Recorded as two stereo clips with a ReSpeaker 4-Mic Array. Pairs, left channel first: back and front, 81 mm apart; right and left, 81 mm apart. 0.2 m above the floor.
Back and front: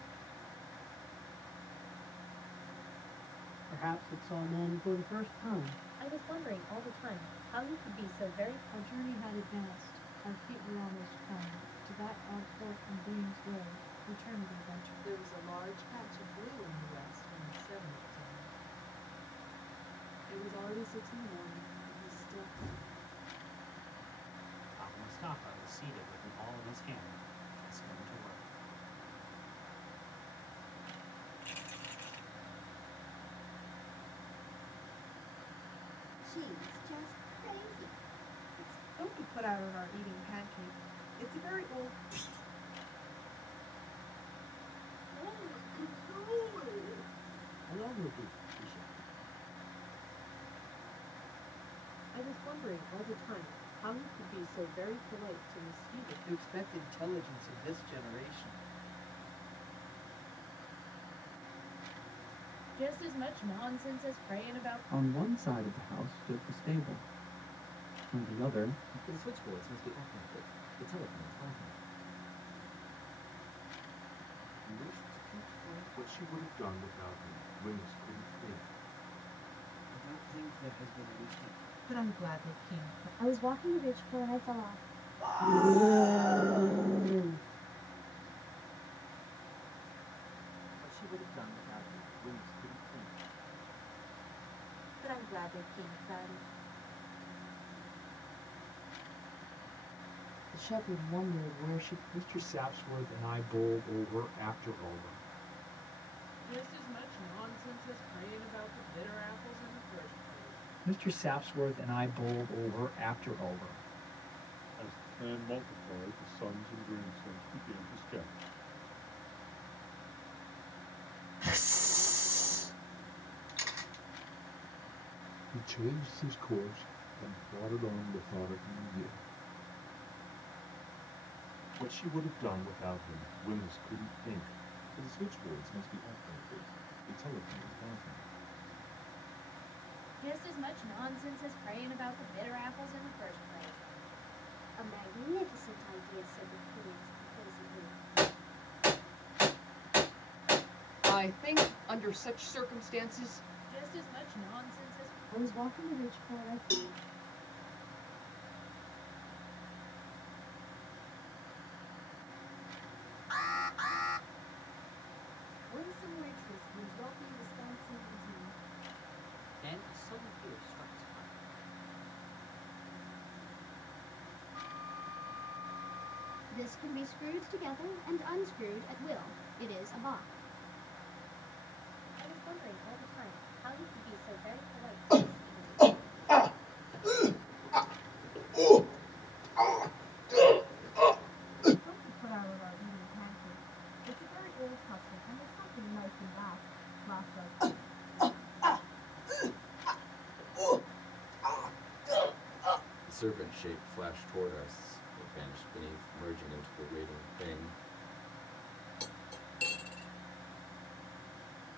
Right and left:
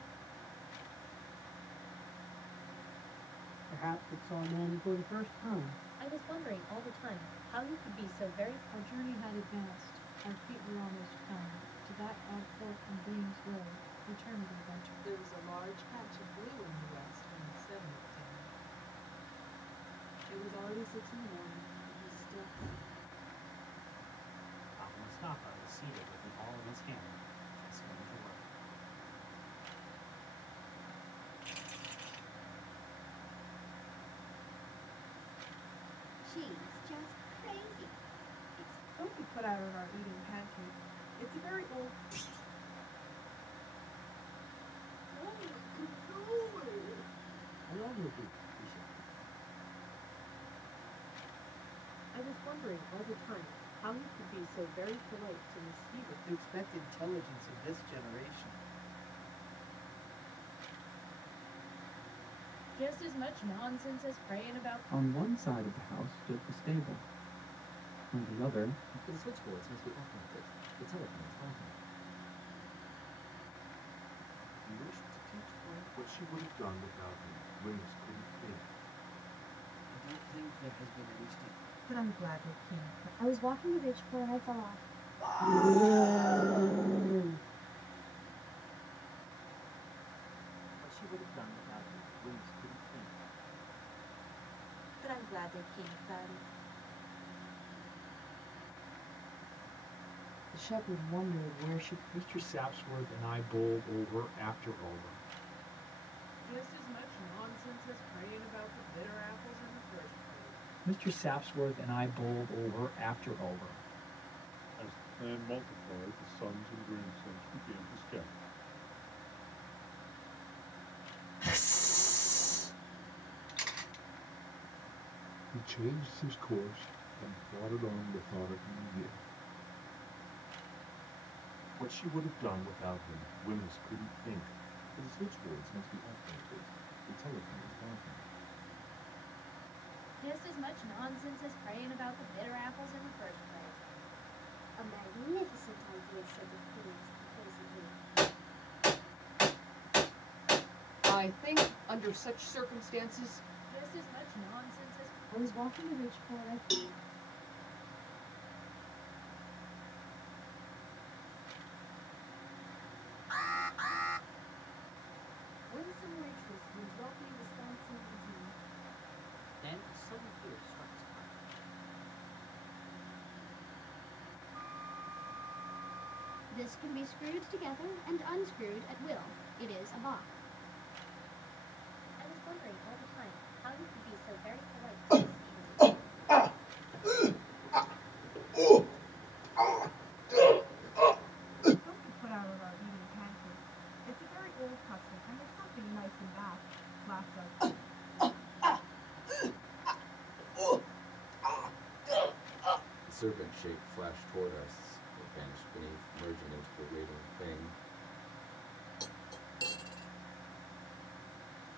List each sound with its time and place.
3.7 s a man speaking: 95° right, 1.4 m; by 5.8 s 80° left, 1.2 m
6.0 s a woman speaking: 20° left, 1.0 m
8.7 s a woman speaking: 150° left, 1.2 m
15.0 s a woman speaking: 170° right, 1.6 m
20.3 s a woman speaking: 145° right, 1.4 m
22.6 s an explosion: 140° right, 1.7 m
24.8 s a man speaking: 100° right, 1.3 m
31.4 s keys jangling: 150° left, 1.0 m
36.2 s a woman speaking: 15° right, 1.3 m
39.0 s a woman speaking: 75° right, 1.1 m
42.1 s a clunk: 35° right, 1.5 m
45.1 s a woman speaking: 90° left, 1.5 m
47.7 s a man speaking: 70° right, 1.1 m
52.1 s a woman speaking: 140° right, 1.3 m
56.3 s a man speaking: 50° left, 1.1 m
62.8 s a woman speaking: 35° right, 1.0 m
64.9 s a man speaking: 55° right, 1.0 m
69.1 s a man speaking: 120° left, 1.2 m
74.5 s a man speaking: 10° right, 1.3 m
76.0 s a man speaking: 115° right, 1.9 m
79.9 s a man speaking: 155° left, 1.7 m
81.9 s a woman speaking: 75° left, 1.8 m
83.2 s a woman speaking: 25° left, 1.2 m
85.2 s a scream: 45° right, 1.0 m
90.8 s a man speaking: 20° right, 1.7 m
95.0 s a woman speaking: 15° right, 1.3 m
100.5 s a woman speaking: 175° right, 1.8 m
102.1 s a man speaking: 25° right, 1.2 m
106.5 s a woman speaking: 125° right, 1.2 m
110.8 s a man speaking: 50° right, 1.1 m
114.8 s a man speaking: 25° left, 1.0 m
121.4 s a hiss: 45° right, 0.7 m
123.5 s a camera shutter: 15° left, 1.4 m
125.5 s a man speaking: 170° right, 1.5 m
131.8 s a man speaking: 135° right, 1.5 m
135.0 s a man speaking: 95° left, 1.0 m
140.2 s a woman speaking: 50° left, 1.6 m
144.8 s a woman speaking: 65° left, 1.2 m
148.2 s a gunshot: 30° right, 1.2 m
151.1 s a woman speaking: 85° left, 1.4 m
153.7 s a woman speaking: 85° left, 1.4 m
155.3 s a woman speaking: 165° right, 1.0 m
156.7 s a cowbell: 175° left, 0.6 m
163.3 s an alarm: 125° right, 1.5 m
165.7 s a woman speaking: 140° right, 1.0 m
169.6 s a man speaking: 130° right, 1.5 m
174.5 s a flute: 25° left, 0.9 m
176.5 s a woman speaking: 25° right, 1.7 m
182.2 s a woman speaking: 20° right, 1.7 m
185.1 s a shout: 110° right, 1.5 m
191.8 s a woman speaking: 175° left, 1.7 m
197.6 s a shout: 165° right, 1.6 m
203.1 s a man speaking: 80° left, 1.2 m
209.0 s cutlery clinking: 105° right, 1.4 m